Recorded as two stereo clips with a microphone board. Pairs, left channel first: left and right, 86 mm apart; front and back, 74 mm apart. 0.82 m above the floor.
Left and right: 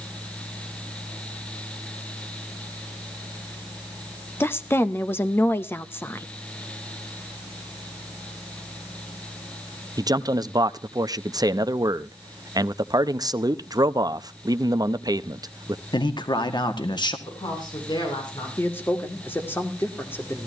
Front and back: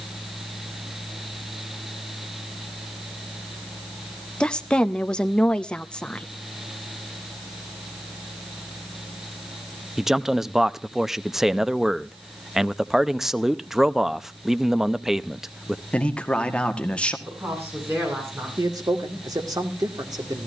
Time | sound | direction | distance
4.4 | a woman speaking | 65° left | 0.7 m
10.0 | a man speaking | 95° right | 0.6 m
15.9 | a man speaking | 75° left | 1.7 m
17.3 | a woman speaking | 125° left | 8.5 m
18.6 | a man speaking | 155° left | 2.5 m